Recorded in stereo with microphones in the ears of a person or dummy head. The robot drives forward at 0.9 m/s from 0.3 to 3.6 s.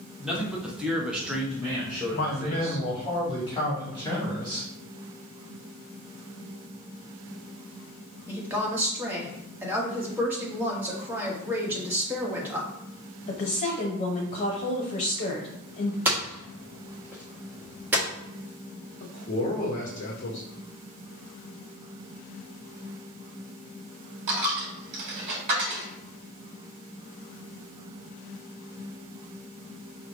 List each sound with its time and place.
0.2 s a man speaking: centre (ahead or behind), 1.4 m
2.1 s a man speaking: 50° left (ahead or behind), 1.0 m; by 4.7 s 25° left (ahead or behind), 2 m
8.3 s a woman speaking: 15° right (ahead or behind), 1.0 m
13.3 s a woman speaking: 40° left (ahead or behind), 0.7 m
16.1 s hammering: 10° right (ahead or behind), 1.3 m
19.0 s a man speaking: 45° left (ahead or behind), 1.3 m
24.3 s a dropped coin: 35° right (ahead or behind), 1.1 m